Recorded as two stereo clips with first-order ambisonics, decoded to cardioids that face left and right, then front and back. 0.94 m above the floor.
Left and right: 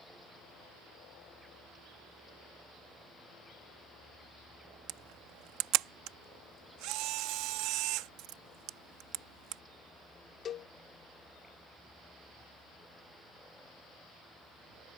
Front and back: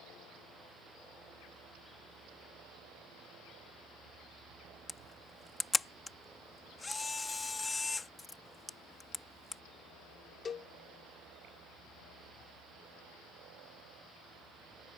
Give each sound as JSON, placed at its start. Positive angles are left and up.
{"t": 4.9, "sound": "a camera shutter", "azimuth_deg": -75}
{"t": 10.4, "sound": "a cowbell", "azimuth_deg": 50}